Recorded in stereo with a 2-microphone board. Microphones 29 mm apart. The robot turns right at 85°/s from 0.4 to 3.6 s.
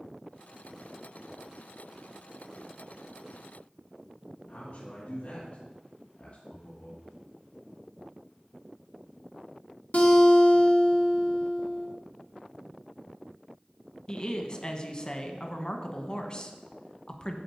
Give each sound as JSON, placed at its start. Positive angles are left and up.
{"t": 4.5, "sound": "a man speaking", "side_deg": 60, "distance_m": 2.0}
{"t": 9.9, "sound": "a guitar", "side_deg": 65, "distance_m": 1.5}
{"t": 14.1, "sound": "a woman speaking", "side_deg": 25, "distance_m": 1.1}